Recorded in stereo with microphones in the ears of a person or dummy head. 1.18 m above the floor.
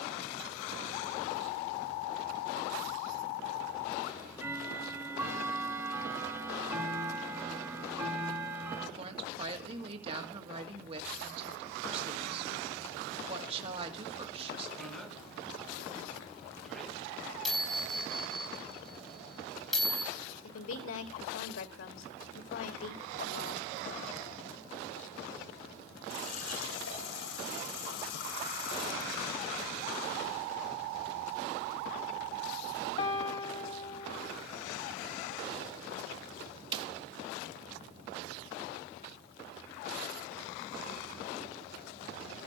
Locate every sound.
4.0 s ticking: 15° right (ahead or behind), 5.5 m
9.0 s a woman speaking: 35° right (ahead or behind), 2.5 m
14.8 s a bicycle bell: centre (ahead or behind), 7 m
20.4 s a woman speaking: 80° left, 2.5 m
26.1 s a running tap: 85° left, 4 m
33.0 s a piano: 35° left (ahead or behind), 3.5 m
36.7 s a snare drum: 30° right (ahead or behind), 1.7 m